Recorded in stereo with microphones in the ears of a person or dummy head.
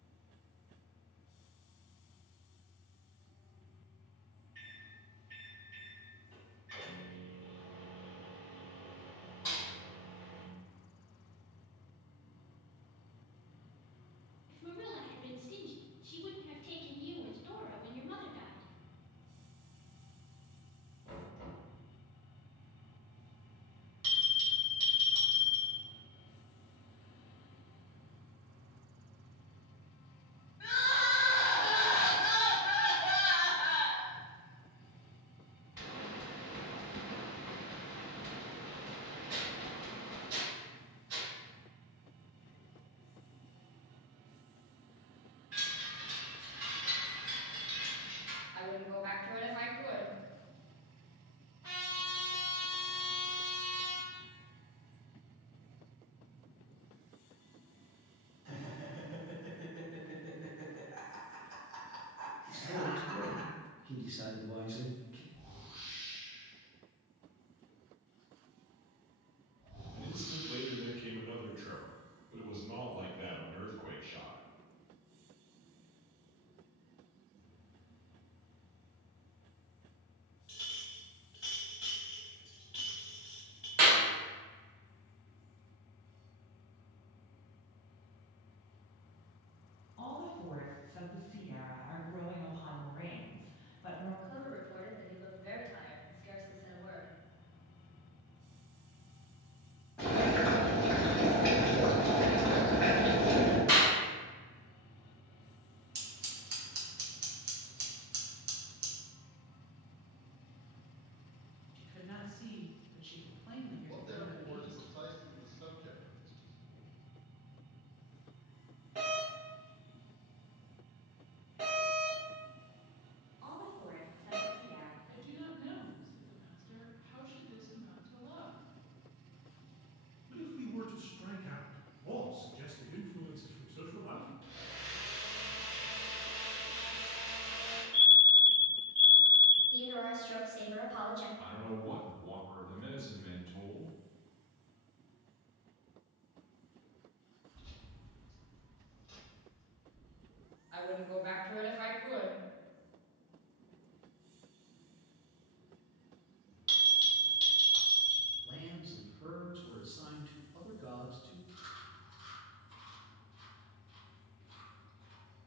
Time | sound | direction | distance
4.5 | a microwave | 25° right (ahead or behind) | 1.5 m
9.4 | a snare drum | 15° left (ahead or behind) | 0.8 m
14.5 | a woman speaking | 45° left (ahead or behind) | 0.8 m
21.1 | knocking | 60° right (ahead or behind) | 1.4 m
24.0 | a bell | 70° right (ahead or behind) | 0.9 m
30.6 | crying | 20° left (ahead or behind) | 0.9 m
35.8 | a pop | 15° right (ahead or behind) | 1.6 m
39.3 | a whoosh | 85° right | 0.7 m
45.5 | a chime | 20° right (ahead or behind) | 1.6 m
48.5 | a woman speaking | 65° right (ahead or behind) | 1.0 m
51.6 | a trumpet | 15° right (ahead or behind) | 1.2 m
58.5 | laughter | 85° right | 1.4 m
62.5 | a man speaking | 10° right (ahead or behind) | 0.7 m
65.3 | a whoosh | 45° right (ahead or behind) | 1.3 m
69.9 | a man speaking | 40° right (ahead or behind) | 1.2 m
80.5 | a clink | centre (ahead or behind) | 1.2 m
83.8 | a clap | 40° right (ahead or behind) | 0.6 m
90.0 | a woman speaking | 60° left (ahead or behind) | 1.2 m
94.2 | a woman speaking | 65° right (ahead or behind) | 1.1 m
100.0 | boiling | 5° left (ahead or behind) | 1.0 m
103.7 | a clap | 70° right (ahead or behind) | 1.2 m
106.0 | scissors | 55° right (ahead or behind) | 0.8 m
111.8 | a woman speaking | 5° left (ahead or behind) | 0.6 m
113.9 | a man speaking | 70° right (ahead or behind) | 0.9 m
119.0 | a doorbell | 40° right (ahead or behind) | 0.6 m
123.4 | a woman speaking | 65° right (ahead or behind) | 1.1 m
125.0 | a woman speaking | 60° right (ahead or behind) | 1.1 m
130.3 | a man speaking | 35° right (ahead or behind) | 0.6 m
134.4 | a blender | 20° right (ahead or behind) | 1.5 m
137.9 | a fire alarm | 65° right (ahead or behind) | 1.7 m
139.7 | a woman speaking | 85° right | 1.4 m
141.4 | a man speaking | 55° right (ahead or behind) | 0.9 m
147.5 | keys jangling | 15° left (ahead or behind) | 0.5 m
150.7 | a woman speaking | 70° right (ahead or behind) | 1.2 m
156.7 | a bell | 25° right (ahead or behind) | 0.8 m
158.4 | a man speaking | 40° right (ahead or behind) | 0.6 m
161.5 | chewing | 45° right (ahead or behind) | 1.8 m